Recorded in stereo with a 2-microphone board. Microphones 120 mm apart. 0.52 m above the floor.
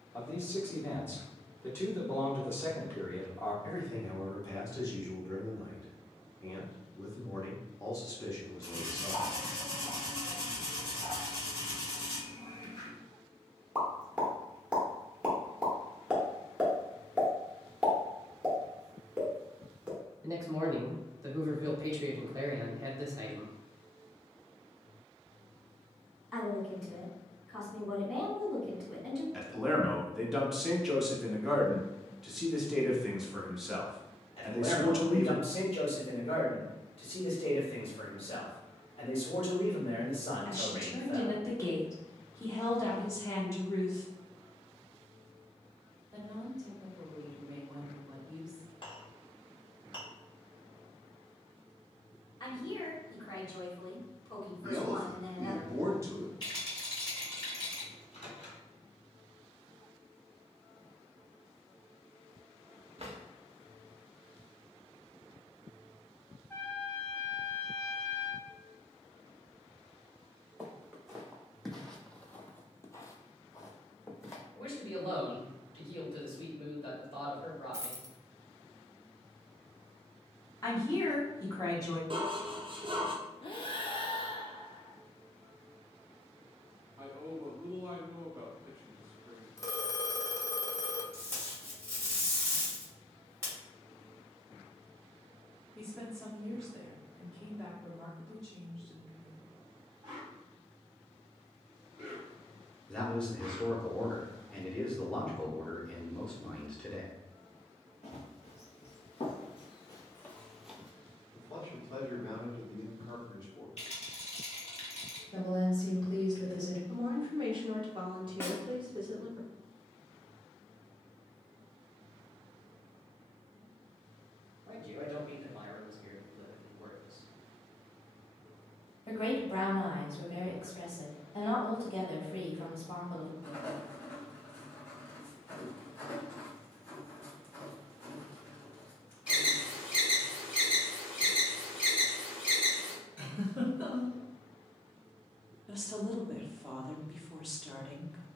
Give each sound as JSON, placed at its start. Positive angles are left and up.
{"t": 0.1, "sound": "a man speaking", "side_deg": 20, "distance_m": 1.1}
{"t": 3.6, "sound": "a man speaking", "side_deg": 30, "distance_m": 1.0}
{"t": 8.6, "sound": "cutlery clinking", "side_deg": 45, "distance_m": 1.2}
{"t": 13.8, "sound": "a pop", "side_deg": -10, "distance_m": 0.8}
{"t": 20.2, "sound": "a man speaking", "side_deg": -30, "distance_m": 0.9}
{"t": 26.3, "sound": "a woman speaking", "side_deg": -10, "distance_m": 1.7}
{"t": 29.3, "sound": "a man speaking", "side_deg": -5, "distance_m": 0.7}
{"t": 34.4, "sound": "a man speaking", "side_deg": 55, "distance_m": 1.5}
{"t": 40.5, "sound": "a woman speaking", "side_deg": 25, "distance_m": 0.7}
{"t": 46.1, "sound": "a woman speaking", "side_deg": -35, "distance_m": 1.1}
{"t": 48.8, "sound": "a clink", "side_deg": 40, "distance_m": 1.0}
{"t": 52.4, "sound": "a woman speaking", "side_deg": 35, "distance_m": 1.6}
{"t": 54.6, "sound": "a man speaking", "side_deg": -25, "distance_m": 0.7}
{"t": 56.4, "sound": "a rattle", "side_deg": 35, "distance_m": 1.9}
{"t": 57.9, "sound": "a microwave", "side_deg": 75, "distance_m": 1.7}
{"t": 63.0, "sound": "a drawer", "side_deg": -60, "distance_m": 0.7}
{"t": 66.5, "sound": "a trumpet", "side_deg": 15, "distance_m": 0.8}
{"t": 70.6, "sound": "footsteps", "side_deg": -5, "distance_m": 1.4}
{"t": 74.5, "sound": "a man speaking", "side_deg": 50, "distance_m": 1.6}
{"t": 77.7, "sound": "a dropped coin", "side_deg": -25, "distance_m": 0.6}
{"t": 80.6, "sound": "a woman speaking", "side_deg": 30, "distance_m": 1.2}
{"t": 82.1, "sound": "dishes clattering", "side_deg": -45, "distance_m": 0.5}
{"t": 83.4, "sound": "breathing", "side_deg": 45, "distance_m": 0.5}
{"t": 87.0, "sound": "a man speaking", "side_deg": -20, "distance_m": 0.9}
{"t": 89.6, "sound": "a phone ringing", "side_deg": 30, "distance_m": 0.5}
{"t": 91.1, "sound": "tape being pulled", "side_deg": -25, "distance_m": 1.4}
{"t": 95.8, "sound": "a woman speaking", "side_deg": 5, "distance_m": 0.7}
{"t": 100.0, "sound": "a whoosh", "side_deg": -35, "distance_m": 2.0}
{"t": 102.9, "sound": "a man speaking", "side_deg": 5, "distance_m": 1.0}
{"t": 108.0, "sound": "running footsteps", "side_deg": 70, "distance_m": 1.5}
{"t": 111.3, "sound": "a man speaking", "side_deg": 40, "distance_m": 1.2}
{"t": 113.8, "sound": "a rattle", "side_deg": 65, "distance_m": 1.0}
{"t": 115.3, "sound": "a woman speaking", "side_deg": 40, "distance_m": 1.8}
{"t": 116.9, "sound": "a woman speaking", "side_deg": -45, "distance_m": 0.9}
{"t": 118.4, "sound": "a snare drum", "side_deg": 20, "distance_m": 0.7}
{"t": 124.7, "sound": "a man speaking", "side_deg": -30, "distance_m": 1.3}
{"t": 129.1, "sound": "a woman speaking", "side_deg": 65, "distance_m": 1.9}
{"t": 133.4, "sound": "writing", "side_deg": 15, "distance_m": 1.6}
{"t": 139.3, "sound": "an alarm", "side_deg": -10, "distance_m": 1.2}
{"t": 143.2, "sound": "a giggle", "side_deg": -15, "distance_m": 1.4}
{"t": 145.7, "sound": "a woman speaking", "side_deg": 0, "distance_m": 0.7}